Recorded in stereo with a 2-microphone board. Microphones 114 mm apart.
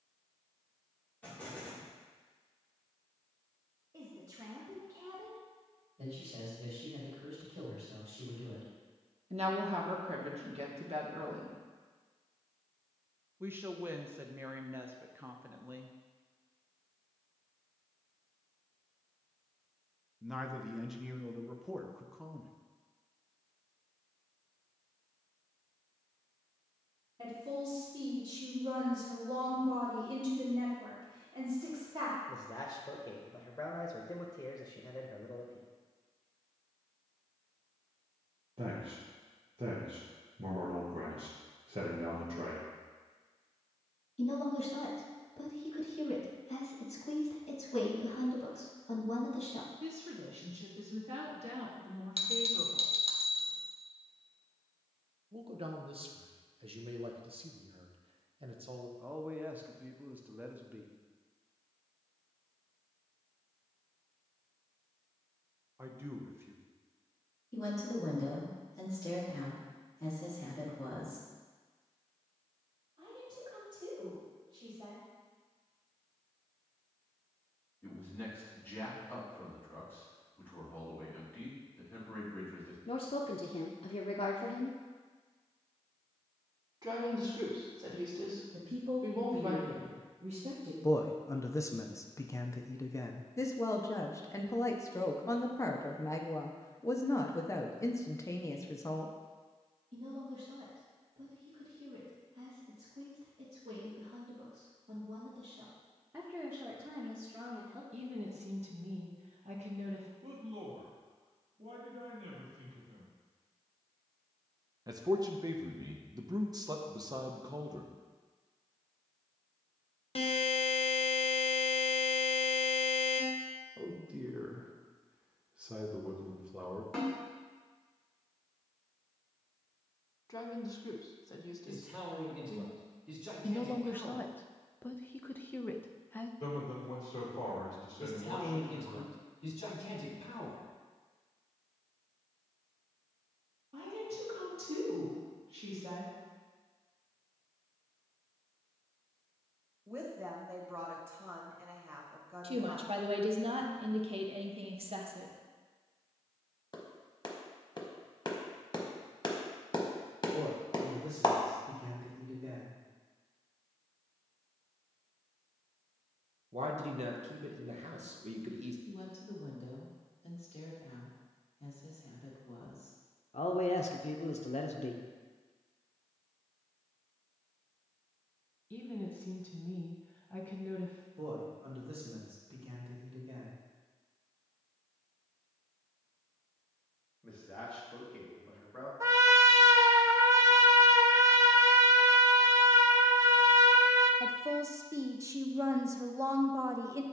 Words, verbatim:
Then she says if she had the courage to kill herself, she would do it. And now we'll have our cribbage and get to bed early. We shall win, said Miriam Nesbit confidently. Neither the engineer nor the reporter could calm him. At full speed, she runs her long body into the network and sticks fast. Missus Dash spoke gaily, but her brown eyes were dim with tears as she ended her little appeal. Thanks. Thanks, murmured old Gramps, setting down the tray. He no longer saw it, but he could hear it as it squeezed its way behind the books on one of the shelves. This relationship is without doubt the more favorable. We'll go down this spring, as you may like to see the yard, and it's all... All we ask of people is to let us be. I do, if you... He went to the window and stared out, as his habit was. I need to come too, she said. It was next jacked up from the trucks, which were hauled away empty. The temporary bridge was... Nor spoken to him of your regard for him? Driving the screws, said Eustace. The people we won't feared him, respected. Boy, under this menace, began to eat again. This well-judged and polite stroke on the part of Magua was not without instantaneous result. He no longer saw it, but he could hear it as it squeezed its way behind the books on one of the shelves. After a short time, as strong and healthy. Even it seemed to me, I could notice. Good Lord, why did I never think of him? As fortune favored me, the brute slept beside the cauldron. Oh dear, sighed the woodland flower. Driving the screws, said Eustace. His towering intellect, his gigantic power. He no longer power. saw it, but he could hear it. As some of them went so far as to send his towering intellect, his gigantic power. Why didn't you come too? She said. With them, they brought a ton and a half of gunpowder. Too much, by the way, does not indicate anything excessive. Boy, under this menace, began to eat again. Why did he not keep it in the house where you could easily... He went to the window and stared out, as his habit was. All we ask of people is to let us be. Even it seemed to me, I could notice... Boy, under this menace, began to eat again. Missus Ash spoke gaily, but her brown... At full speed, she runs her long body in...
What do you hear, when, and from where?
1.2 s an explosion: 15° left (ahead or behind), 2.5 m
3.9 s a woman speaking: 30° right (ahead or behind), 0.9 m
6.0 s a man speaking: 75° right (ahead or behind), 3 m
9.3 s a woman speaking: 65° right (ahead or behind), 1.2 m
13.4 s a woman speaking: 20° right (ahead or behind), 0.6 m
20.2 s a man speaking: 5° right (ahead or behind), 0.5 m
27.2 s a woman speaking: 45° right (ahead or behind), 2.5 m
32.3 s a man speaking: 30° left (ahead or behind), 0.7 m
38.6 s a man speaking: 60° right (ahead or behind), 1.0 m
44.2 s a woman speaking: 65° left (ahead or behind), 1.7 m
49.8 s a woman speaking: 75° right (ahead or behind), 1.6 m
52.2 s a bell: 60° right (ahead or behind), 0.6 m
55.3 s a man speaking: 55° right (ahead or behind), 0.7 m
59.0 s a man speaking: 15° right (ahead or behind), 0.6 m
65.8 s a man speaking: 20° right (ahead or behind), 0.7 m
67.5 s a woman speaking: 30° left (ahead or behind), 2.5 m
73.0 s a woman speaking: 45° right (ahead or behind), 2.5 m
77.8 s a man speaking: 20° left (ahead or behind), 2.5 m
82.9 s a woman speaking: 65° left (ahead or behind), 0.5 m
86.8 s a woman speaking: 35° right (ahead or behind), 2.5 m
88.5 s a woman speaking: 80° right, 1.0 m
90.8 s a man speaking: 25° left (ahead or behind), 0.5 m
93.4 s a woman speaking: 25° left (ahead or behind), 0.6 m
99.9 s a woman speaking: 70° right (ahead or behind), 2.0 m
106.1 s a woman speaking: 20° right (ahead or behind), 0.8 m
107.9 s a woman speaking: 80° right, 1.1 m
110.2 s a man speaking: 85° right, 1.7 m
114.9 s a man speaking: 35° right (ahead or behind), 0.7 m
120.2 s a buzzer: 60° left (ahead or behind), 0.7 m
123.8 s a man speaking: 10° right (ahead or behind), 0.8 m
126.9 s a snare drum: 5° left (ahead or behind), 2 m
130.3 s a woman speaking: 30° left (ahead or behind), 0.8 m
131.7 s a man speaking: 10° right (ahead or behind), 1.8 m
133.4 s a woman speaking: 15° left (ahead or behind), 0.5 m
136.4 s a man speaking: 40° left (ahead or behind), 3 m
138.0 s a man speaking: 65° left (ahead or behind), 1.9 m
143.7 s a woman speaking: 60° right (ahead or behind), 2.5 m
149.9 s a woman speaking: 20° right (ahead or behind), 1.3 m
152.4 s a woman speaking: 60° right (ahead or behind), 0.7 m
156.7 s a clap: 40° left (ahead or behind), 0.8 m
160.3 s a man speaking: 20° right (ahead or behind), 2.5 m
166.5 s a man speaking: 80° right, 0.8 m
168.9 s a woman speaking: 60° left (ahead or behind), 1.1 m
173.3 s a man speaking: 75° left (ahead or behind), 0.7 m
178.7 s a woman speaking: 15° left (ahead or behind), 0.9 m
181.2 s a man speaking: 55° right (ahead or behind), 1.4 m
187.2 s a man speaking: 10° left (ahead or behind), 1.5 m
189.0 s a trumpet: 25° right (ahead or behind), 0.5 m
194.2 s a woman speaking: 25° right (ahead or behind), 0.6 m